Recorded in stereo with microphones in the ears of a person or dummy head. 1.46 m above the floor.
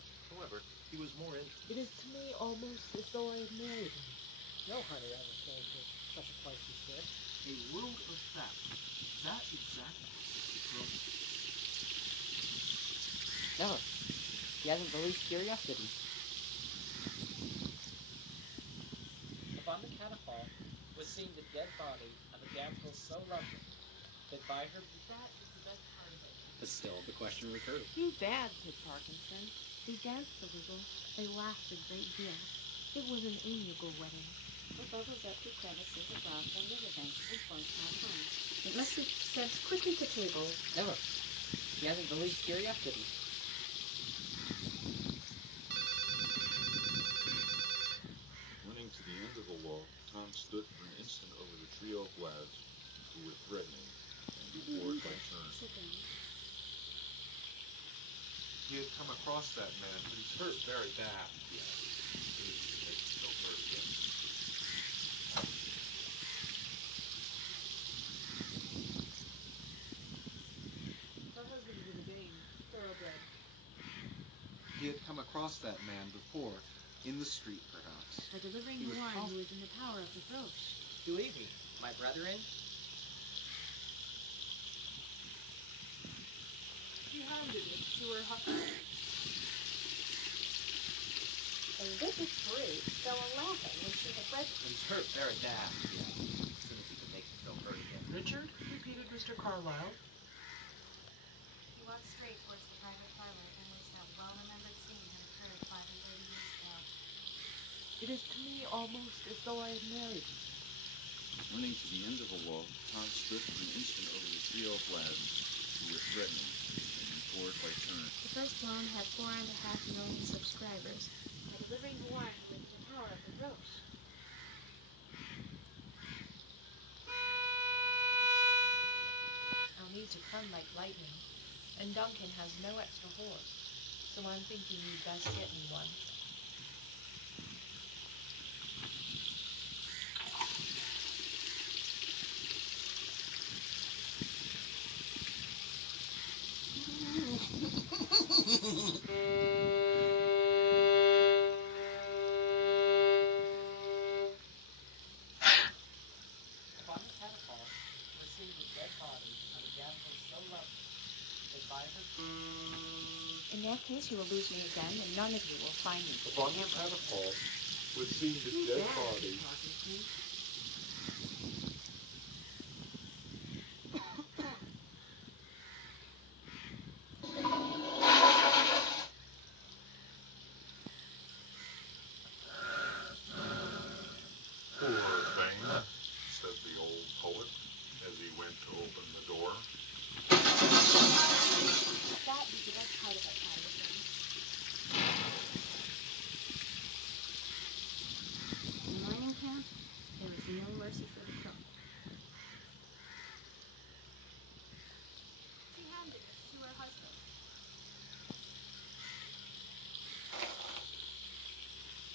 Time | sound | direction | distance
0.3 | a man speaking | 10° right (ahead or behind) | 1.0 m
1.7 | a woman speaking | 25° left (ahead or behind) | 0.8 m
4.7 | a man speaking | 30° left (ahead or behind) | 0.7 m
7.4 | a man speaking | 80° right | 2.5 m
13.6 | a man speaking | 20° left (ahead or behind) | 0.5 m
19.6 | a man speaking | 30° right (ahead or behind) | 1.7 m
25.1 | a woman speaking | 80° right | 2.5 m
26.6 | a man speaking | 50° right (ahead or behind) | 1.4 m
28.0 | a woman speaking | 45° left (ahead or behind) | 0.6 m
29.9 | a woman speaking | 45° left (ahead or behind) | 0.6 m
34.8 | a woman speaking | 30° right (ahead or behind) | 1.0 m
38.6 | a woman speaking | 70° right (ahead or behind) | 2.0 m
40.8 | a man speaking | 35° right (ahead or behind) | 1.1 m
45.7 | a ringtone | 50° right (ahead or behind) | 0.7 m
48.6 | a man speaking | 25° right (ahead or behind) | 1.3 m
54.5 | a woman speaking | 55° right (ahead or behind) | 1.7 m
58.7 | a man speaking | 75° right (ahead or behind) | 2.5 m
60.1 | a man speaking | 55° right (ahead or behind) | 1.8 m
65.4 | a gunshot | 75° right (ahead or behind) | 2.5 m
71.3 | a woman speaking | 35° right (ahead or behind) | 1.4 m
74.8 | a man speaking | 5° right (ahead or behind) | 0.7 m
78.3 | a woman speaking | 70° right (ahead or behind) | 1.2 m
81.1 | a man speaking | 70° right (ahead or behind) | 1.1 m
87.1 | a woman speaking | 70° right (ahead or behind) | 2 m
88.5 | hammering | 65° right (ahead or behind) | 1.8 m
91.8 | a woman speaking | 15° right (ahead or behind) | 1.3 m
94.6 | a man speaking | 45° right (ahead or behind) | 1.5 m
98.0 | a woman speaking | 75° right (ahead or behind) | 2.5 m
101.8 | a woman speaking | 75° right (ahead or behind) | 2.5 m
108.0 | a woman speaking | 10° right (ahead or behind) | 0.8 m
111.5 | a man speaking | 45° left (ahead or behind) | 0.6 m
118.2 | a woman speaking | 55° right (ahead or behind) | 1.3 m
121.5 | a woman speaking | 50° right (ahead or behind) | 1.9 m
127.1 | a violin | 15° right (ahead or behind) | 0.7 m
129.8 | a woman speaking | 70° left (ahead or behind) | 1.1 m
135.2 | a thud | 50° right (ahead or behind) | 1.1 m
140.2 | chewing | 80° right | 2.5 m
146.8 | laughter | 20° left (ahead or behind) | 0.9 m
149.1 | a violin | 45° left (ahead or behind) | 0.5 m
155.4 | a gasp | 55° left (ahead or behind) | 0.7 m
156.8 | a man speaking | 20° right (ahead or behind) | 2 m
162.2 | a guitar | 30° right (ahead or behind) | 1.5 m
163.5 | a woman speaking | 70° left (ahead or behind) | 0.7 m
166.2 | a man speaking | 10° right (ahead or behind) | 1.1 m
168.5 | a woman speaking | 65° right (ahead or behind) | 1.3 m
173.9 | a cough | 25° right (ahead or behind) | 0.7 m
177.2 | a toilet flushing | 20° left (ahead or behind) | 0.7 m
182.2 | breathing | 80° right | 1.4 m
184.8 | a man speaking | 80° right | 2.5 m
190.3 | breaking glass | 50° right (ahead or behind) | 2 m
192.3 | a woman speaking | 80° right | 2 m
194.9 | an explosion | 40° left (ahead or behind) | 0.8 m
198.9 | a woman speaking | 70° right (ahead or behind) | 1.1 m
205.7 | a woman speaking | 75° right (ahead or behind) | 1.1 m
210.3 | crushing | 65° right (ahead or behind) | 1.3 m